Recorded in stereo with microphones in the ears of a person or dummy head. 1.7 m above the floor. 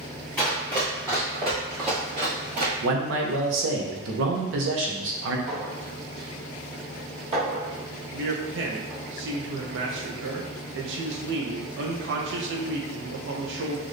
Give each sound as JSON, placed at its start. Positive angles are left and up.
{"t": 0.4, "sound": "running footsteps", "side_deg": 0, "distance_m": 1.9}
{"t": 2.8, "sound": "a man speaking", "side_deg": -70, "distance_m": 1.2}
{"t": 5.5, "sound": "a clink", "side_deg": -35, "distance_m": 2.0}
{"t": 8.1, "sound": "a man speaking", "side_deg": -70, "distance_m": 0.9}